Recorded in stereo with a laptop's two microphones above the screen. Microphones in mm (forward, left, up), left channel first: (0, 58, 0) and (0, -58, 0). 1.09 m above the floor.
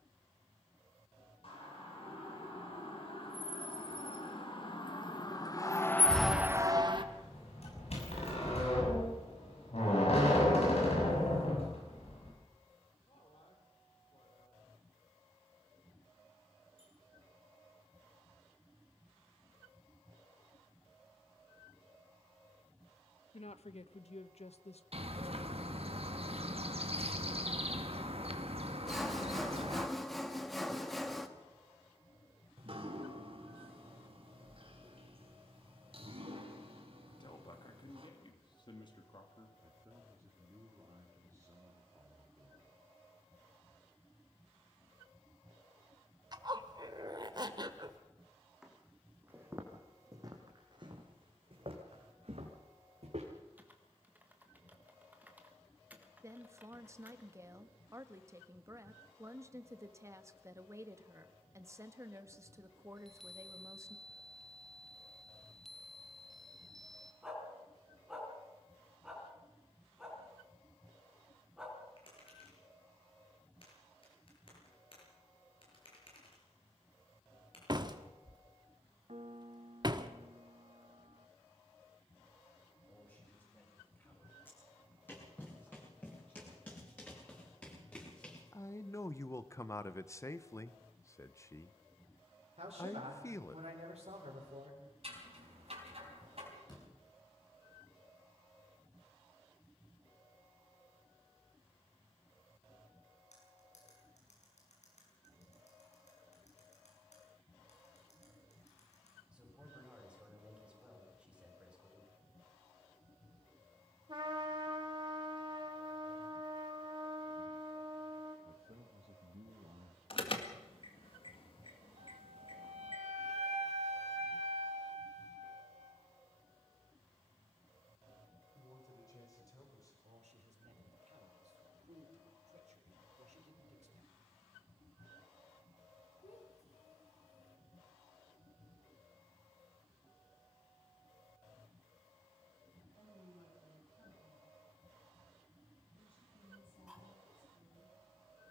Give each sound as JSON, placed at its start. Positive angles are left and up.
{"t": 1.4, "sound": "a siren", "side_deg": 55, "distance_m": 6.5}
{"t": 6.1, "sound": "a door slam", "side_deg": 65, "distance_m": 6.5}
{"t": 13.1, "sound": "a man speaking", "side_deg": 60, "distance_m": 3.0}
{"t": 16.8, "sound": "a squeak", "side_deg": 65, "distance_m": 8.0}
{"t": 23.3, "sound": "a woman speaking", "side_deg": 65, "distance_m": 0.9}
{"t": 24.9, "sound": "a bird", "side_deg": -60, "distance_m": 1.1}
{"t": 28.9, "sound": "sawing", "side_deg": 0, "distance_m": 1.1}
{"t": 32.6, "sound": "dripping", "side_deg": -55, "distance_m": 3.0}
{"t": 37.1, "sound": "a man speaking", "side_deg": 40, "distance_m": 2.5}
{"t": 39.6, "sound": "a man speaking", "side_deg": -25, "distance_m": 2.5}
{"t": 46.3, "sound": "a zipper", "side_deg": -40, "distance_m": 1.4}
{"t": 48.6, "sound": "footsteps", "side_deg": -5, "distance_m": 2.0}
{"t": 53.6, "sound": "typing on a keyboard", "side_deg": -15, "distance_m": 1.6}
{"t": 56.2, "sound": "a woman speaking", "side_deg": -25, "distance_m": 1.6}
{"t": 63.0, "sound": "a chime", "side_deg": 5, "distance_m": 1.0}
{"t": 67.2, "sound": "a dog barking", "side_deg": -5, "distance_m": 4.0}
{"t": 72.0, "sound": "tapping", "side_deg": 50, "distance_m": 6.5}
{"t": 77.7, "sound": "a door slam", "side_deg": -40, "distance_m": 1.4}
{"t": 79.1, "sound": "a piano", "side_deg": -70, "distance_m": 0.7}
{"t": 82.9, "sound": "a man speaking", "side_deg": 15, "distance_m": 5.5}
{"t": 84.5, "sound": "footsteps", "side_deg": 20, "distance_m": 9.5}
{"t": 88.5, "sound": "a man speaking", "side_deg": 25, "distance_m": 0.7}
{"t": 92.6, "sound": "a man speaking", "side_deg": -75, "distance_m": 4.0}
{"t": 95.0, "sound": "scissors", "side_deg": -60, "distance_m": 4.5}
{"t": 96.7, "sound": "a door slam", "side_deg": 40, "distance_m": 9.5}
{"t": 103.3, "sound": "cutlery clinking", "side_deg": 85, "distance_m": 6.0}
{"t": 109.3, "sound": "a man speaking", "side_deg": -10, "distance_m": 6.5}
{"t": 114.1, "sound": "a trumpet", "side_deg": -45, "distance_m": 2.5}
{"t": 118.5, "sound": "a man speaking", "side_deg": -70, "distance_m": 1.4}
{"t": 120.1, "sound": "an alarm", "side_deg": 50, "distance_m": 2.0}
{"t": 122.0, "sound": "a flute", "side_deg": -75, "distance_m": 2.0}
{"t": 128.6, "sound": "a man speaking", "side_deg": 30, "distance_m": 5.5}
{"t": 130.0, "sound": "a man speaking", "side_deg": -80, "distance_m": 3.0}
{"t": 136.2, "sound": "a child speaking", "side_deg": 85, "distance_m": 3.5}
{"t": 142.9, "sound": "a woman speaking", "side_deg": 50, "distance_m": 7.5}
{"t": 146.9, "sound": "cutlery clinking", "side_deg": -5, "distance_m": 7.0}